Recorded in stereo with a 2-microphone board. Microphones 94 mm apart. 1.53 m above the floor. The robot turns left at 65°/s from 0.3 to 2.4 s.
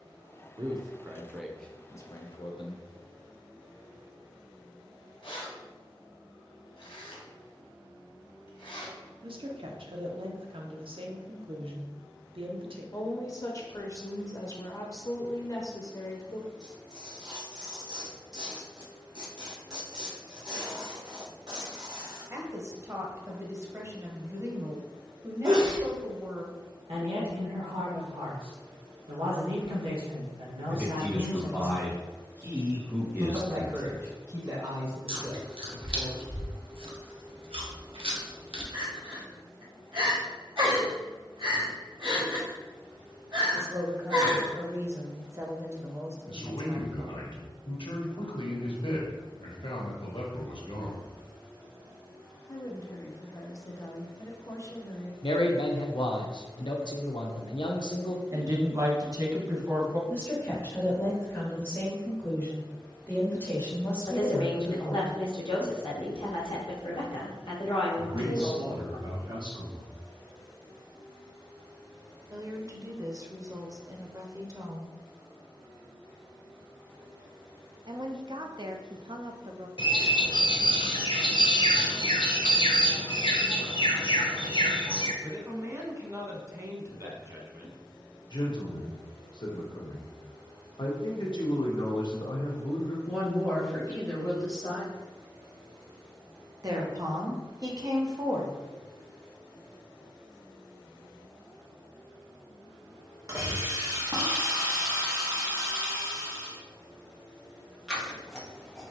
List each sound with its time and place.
0.6 s a man speaking: 60° right (ahead or behind), 0.6 m; by 2.9 s 60° left (ahead or behind), 0.6 m
5.2 s keys jangling: 60° left (ahead or behind), 1.2 m
9.2 s a woman speaking: 75° right (ahead or behind), 0.7 m
12.9 s a woman speaking: 35° left (ahead or behind), 0.6 m
16.6 s tearing paper: 50° right (ahead or behind), 1.3 m
22.3 s a woman speaking: 30° right (ahead or behind), 0.8 m
25.4 s a sneeze: 70° right (ahead or behind), 0.6 m
26.9 s a man speaking: 75° right (ahead or behind), 1.6 m
30.7 s a man speaking: 20° right (ahead or behind), 1.6 m
33.2 s a man speaking: 45° right (ahead or behind), 1.4 m
35.1 s chewing: 70° right (ahead or behind), 1.0 m
38.7 s crying: 65° right (ahead or behind), 1.6 m
43.5 s a woman speaking: 30° right (ahead or behind), 0.8 m
46.3 s a man speaking: 60° left (ahead or behind), 1.2 m
52.5 s a woman speaking: 35° left (ahead or behind), 0.7 m
55.2 s a man speaking: 60° left (ahead or behind), 0.7 m
58.3 s a woman speaking: 45° right (ahead or behind), 1.1 m
60.1 s a woman speaking: 25° left (ahead or behind), 1.8 m
64.1 s a woman speaking: 65° left (ahead or behind), 1.3 m
68.0 s a man speaking: 50° right (ahead or behind), 1.5 m
72.3 s a woman speaking: 35° right (ahead or behind), 0.6 m
77.8 s a woman speaking: 55° right (ahead or behind), 0.5 m
79.8 s a bird: 60° left (ahead or behind), 0.6 m
85.2 s a man speaking: 35° right (ahead or behind), 0.9 m
88.3 s a man speaking: 55° left (ahead or behind), 1.0 m
93.0 s a woman speaking: 35° left (ahead or behind), 1.6 m
96.6 s a woman speaking: 45° right (ahead or behind), 0.8 m
103.3 s a hiss: 35° right (ahead or behind), 1.1 m
107.9 s scissors: centre (ahead or behind), 1.5 m